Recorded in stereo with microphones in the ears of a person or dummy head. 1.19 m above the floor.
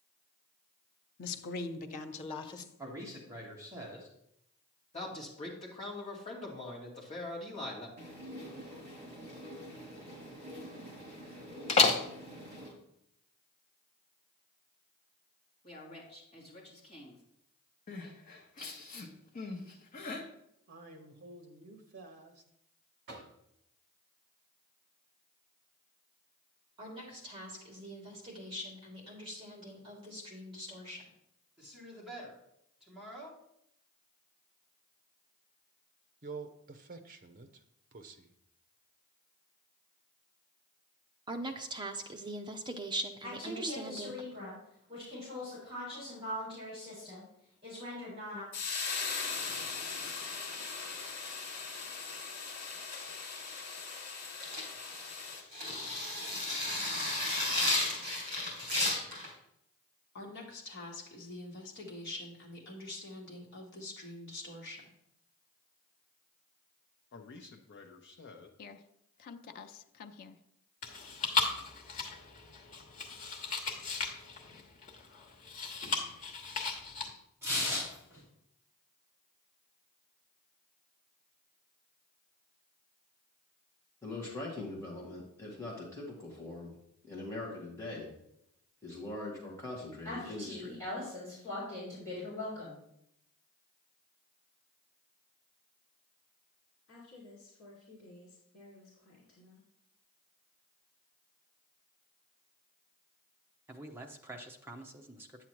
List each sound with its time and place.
1.2 s a woman speaking: 65° left (ahead or behind), 1.1 m; by 2.7 s 20° left (ahead or behind), 0.9 m
2.8 s a man speaking: 15° right (ahead or behind), 1.4 m
4.9 s a man speaking: 35° left (ahead or behind), 2.0 m
8.0 s dishes clattering: 45° right (ahead or behind), 5.5 m
11.7 s a door slam: 35° left (ahead or behind), 0.7 m
15.6 s a woman speaking: 35° left (ahead or behind), 2.5 m
17.9 s crying: 40° left (ahead or behind), 1.1 m
20.7 s a man speaking: 50° right (ahead or behind), 1.2 m
23.1 s knocking: 55° right (ahead or behind), 1.6 m
26.8 s a woman speaking: 25° right (ahead or behind), 2.5 m
31.6 s a woman speaking: 5° right (ahead or behind), 3 m
36.2 s a man speaking: 45° right (ahead or behind), 0.7 m
41.3 s a woman speaking: 25° right (ahead or behind), 0.6 m
43.2 s a woman speaking: 30° right (ahead or behind), 5 m
48.5 s frying: 45° left (ahead or behind), 1.8 m
54.4 s tearing paper: 40° right (ahead or behind), 3 m
60.1 s a woman speaking: 60° left (ahead or behind), 1.6 m
67.1 s a man speaking: 60° left (ahead or behind), 0.9 m
68.6 s a woman speaking: 50° left (ahead or behind), 0.5 m
70.8 s chewing: 35° left (ahead or behind), 1.0 m
77.4 s tearing paper: 10° right (ahead or behind), 5.5 m
84.0 s a man speaking: 15° left (ahead or behind), 1.8 m
90.0 s a woman speaking: 20° left (ahead or behind), 4 m
96.9 s a woman speaking: 70° left (ahead or behind), 2.5 m
103.7 s a man speaking: 15° right (ahead or behind), 0.6 m